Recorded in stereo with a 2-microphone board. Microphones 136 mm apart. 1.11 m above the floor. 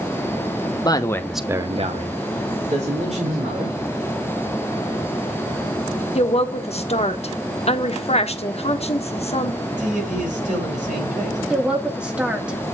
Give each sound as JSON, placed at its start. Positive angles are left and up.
{"t": 0.8, "sound": "a man speaking", "side_deg": 30, "distance_m": 1.2}
{"t": 6.2, "sound": "a woman speaking", "side_deg": 50, "distance_m": 1.2}
{"t": 9.8, "sound": "a man speaking", "side_deg": -65, "distance_m": 6.0}
{"t": 11.5, "sound": "a woman speaking", "side_deg": -10, "distance_m": 1.7}